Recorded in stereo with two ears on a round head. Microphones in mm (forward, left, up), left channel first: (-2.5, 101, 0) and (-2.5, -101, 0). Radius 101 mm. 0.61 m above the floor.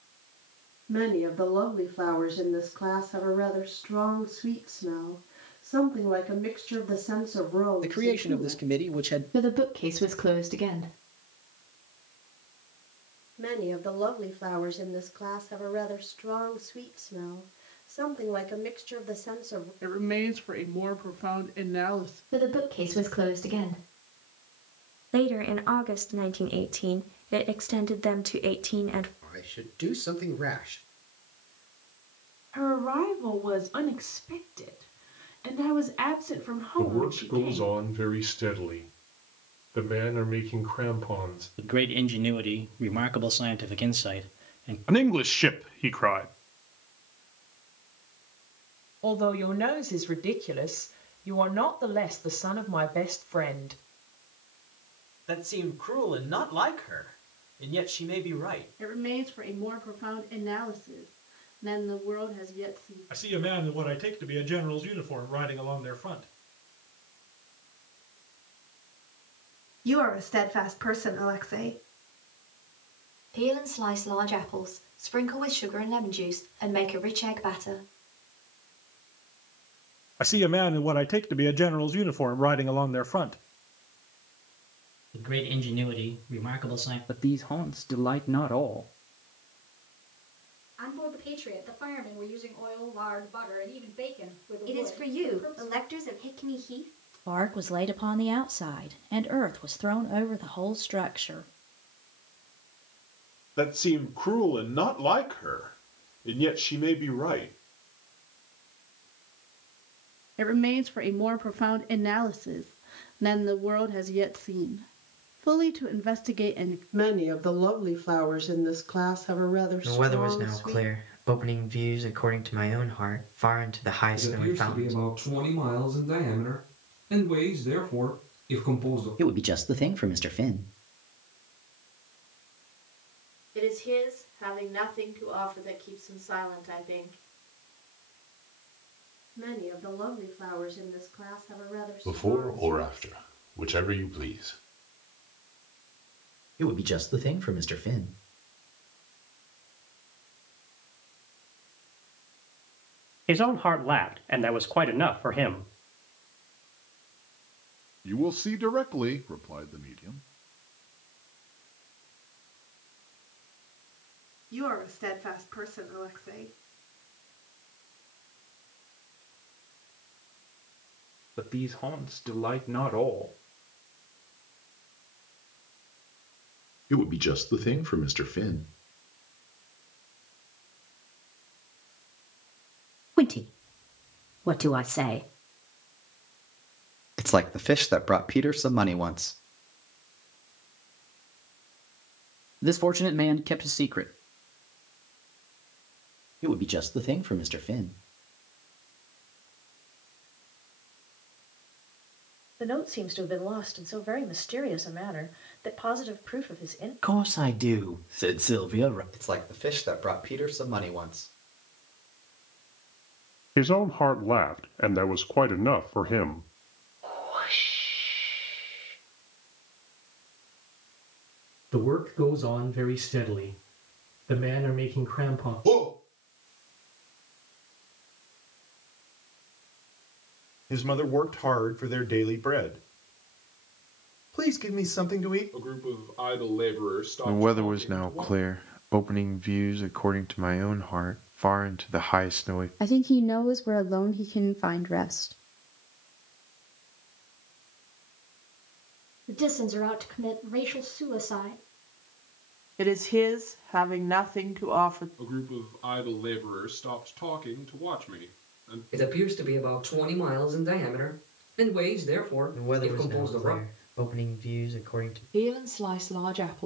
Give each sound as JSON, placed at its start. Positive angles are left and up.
{"t": 0.9, "sound": "a woman speaking", "side_deg": -70, "distance_m": 4.5}
{"t": 7.8, "sound": "a man speaking", "side_deg": -40, "distance_m": 1.0}
{"t": 9.3, "sound": "a woman speaking", "side_deg": -45, "distance_m": 1.4}
{"t": 13.4, "sound": "a woman speaking", "side_deg": -40, "distance_m": 3.0}
{"t": 19.8, "sound": "a woman speaking", "side_deg": -45, "distance_m": 1.4}
{"t": 22.3, "sound": "a woman speaking", "side_deg": -60, "distance_m": 2.5}
{"t": 25.1, "sound": "a woman speaking", "side_deg": -50, "distance_m": 1.1}
{"t": 29.2, "sound": "a man speaking", "side_deg": -55, "distance_m": 2.5}
{"t": 32.5, "sound": "a woman speaking", "side_deg": -15, "distance_m": 3.5}
{"t": 36.8, "sound": "a man speaking", "side_deg": -25, "distance_m": 2.5}
{"t": 41.6, "sound": "a man speaking", "side_deg": -35, "distance_m": 1.0}
{"t": 44.9, "sound": "a man speaking", "side_deg": 0, "distance_m": 0.8}
{"t": 49.0, "sound": "a man speaking", "side_deg": -45, "distance_m": 2.5}
{"t": 55.3, "sound": "a man speaking", "side_deg": -65, "distance_m": 3.5}
{"t": 58.8, "sound": "a woman speaking", "side_deg": -50, "distance_m": 5.5}
{"t": 63.1, "sound": "a man speaking", "side_deg": -55, "distance_m": 4.5}
{"t": 69.8, "sound": "a woman speaking", "side_deg": -60, "distance_m": 3.5}
{"t": 73.3, "sound": "a woman speaking", "side_deg": -75, "distance_m": 4.0}
{"t": 80.2, "sound": "a man speaking", "side_deg": 15, "distance_m": 0.6}
{"t": 85.1, "sound": "a man speaking", "side_deg": -65, "distance_m": 4.0}
{"t": 87.1, "sound": "a man speaking", "side_deg": 15, "distance_m": 0.7}
{"t": 90.8, "sound": "a woman speaking", "side_deg": -60, "distance_m": 8.0}
{"t": 94.7, "sound": "a woman speaking", "side_deg": -35, "distance_m": 4.5}
{"t": 97.3, "sound": "a woman speaking", "side_deg": -20, "distance_m": 1.0}
{"t": 103.6, "sound": "a man speaking", "side_deg": 20, "distance_m": 1.7}
{"t": 110.4, "sound": "a woman speaking", "side_deg": -45, "distance_m": 0.8}
{"t": 116.9, "sound": "a woman speaking", "side_deg": -80, "distance_m": 3.0}
{"t": 119.8, "sound": "a man speaking", "side_deg": -55, "distance_m": 2.5}
{"t": 124.2, "sound": "a man speaking", "side_deg": -40, "distance_m": 5.5}
{"t": 129.2, "sound": "a man speaking", "side_deg": -40, "distance_m": 1.2}
{"t": 133.6, "sound": "a woman speaking", "side_deg": -50, "distance_m": 9.5}
{"t": 139.4, "sound": "a woman speaking", "side_deg": -40, "distance_m": 6.5}
{"t": 142.1, "sound": "a man speaking", "side_deg": -25, "distance_m": 2.5}
{"t": 146.6, "sound": "a man speaking", "side_deg": -55, "distance_m": 2.5}
{"t": 153.3, "sound": "a man speaking", "side_deg": -10, "distance_m": 1.2}
{"t": 158.1, "sound": "a man speaking", "side_deg": -5, "distance_m": 1.0}
{"t": 164.5, "sound": "a woman speaking", "side_deg": -75, "distance_m": 5.5}
{"t": 171.4, "sound": "a man speaking", "side_deg": 5, "distance_m": 1.7}
{"t": 176.9, "sound": "a man speaking", "side_deg": 60, "distance_m": 1.4}
{"t": 183.2, "sound": "a woman speaking", "side_deg": 5, "distance_m": 1.1}
{"t": 187.2, "sound": "a man speaking", "side_deg": 0, "distance_m": 0.8}
{"t": 192.6, "sound": "a man speaking", "side_deg": -15, "distance_m": 0.7}
{"t": 196.4, "sound": "a man speaking", "side_deg": -25, "distance_m": 1.1}
{"t": 202.6, "sound": "a woman speaking", "side_deg": -5, "distance_m": 2.0}
{"t": 207.0, "sound": "a man speaking", "side_deg": -5, "distance_m": 1.2}
{"t": 209.1, "sound": "a man speaking", "side_deg": -25, "distance_m": 2.5}
{"t": 213.6, "sound": "a man speaking", "side_deg": 20, "distance_m": 0.6}
{"t": 217.0, "sound": "a whoosh", "side_deg": -25, "distance_m": 2.5}
{"t": 221.7, "sound": "a man speaking", "side_deg": -65, "distance_m": 3.5}
{"t": 225.7, "sound": "a shout", "side_deg": -70, "distance_m": 3.5}
{"t": 230.7, "sound": "a man speaking", "side_deg": 15, "distance_m": 1.6}
{"t": 235.5, "sound": "a man speaking", "side_deg": -15, "distance_m": 2.0}
{"t": 237.2, "sound": "a man speaking", "side_deg": -5, "distance_m": 0.5}
{"t": 242.8, "sound": "a woman speaking", "side_deg": 15, "distance_m": 0.7}
{"t": 249.3, "sound": "a woman speaking", "side_deg": -65, "distance_m": 5.5}
{"t": 252.8, "sound": "a woman speaking", "side_deg": -10, "distance_m": 1.3}
{"t": 255.2, "sound": "a man speaking", "side_deg": -65, "distance_m": 4.0}
{"t": 258.9, "sound": "a man speaking", "side_deg": -60, "distance_m": 9.5}
{"t": 262.5, "sound": "a man speaking", "side_deg": 40, "distance_m": 1.3}
{"t": 265.3, "sound": "a woman speaking", "side_deg": -25, "distance_m": 1.4}